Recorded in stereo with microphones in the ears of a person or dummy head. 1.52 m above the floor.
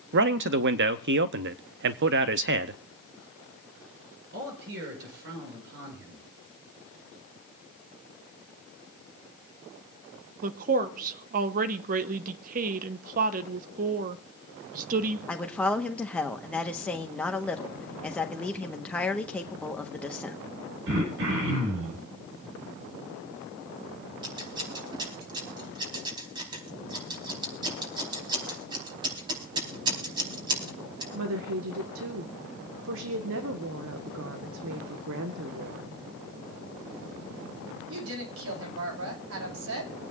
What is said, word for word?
Running to the window, he opened it, and put out his head. All appear to frown upon him. The corpse, already greatly decayed and clotted with gore, stood he... I would follow him to hell, and that is saying not a little, as I believe him entirely capable of the descent. Mother hated it too, for she had never worn out the garments made for grandpa. You didn't kill him, Barbara, Adam said.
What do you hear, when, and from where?
0.1 s a man speaking: 60° right (ahead or behind), 0.7 m
4.3 s a man speaking: 55° right (ahead or behind), 7 m
10.4 s a woman speaking: 45° right (ahead or behind), 1.0 m
15.3 s a woman speaking: centre (ahead or behind), 1.3 m
20.9 s throat clearing: 60° right (ahead or behind), 6.5 m
24.2 s scissors: 20° right (ahead or behind), 4.5 m
31.1 s a woman speaking: 65° right (ahead or behind), 1.6 m
37.9 s a woman speaking: 90° right, 4 m